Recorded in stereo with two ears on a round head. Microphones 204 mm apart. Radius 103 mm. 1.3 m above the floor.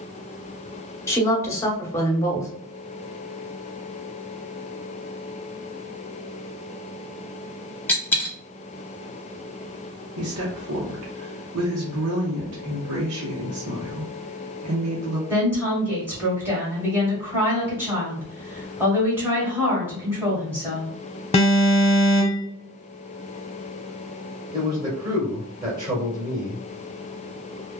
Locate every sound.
1.1 s a woman speaking: 15° left (ahead or behind), 1.1 m
7.9 s a dropped coin: 10° left (ahead or behind), 0.9 m
10.2 s a woman speaking: 70° right (ahead or behind), 0.9 m
15.3 s a woman speaking: 10° right (ahead or behind), 1.9 m
21.3 s an alarm: 30° left (ahead or behind), 0.9 m
24.5 s a man speaking: 15° right (ahead or behind), 1.8 m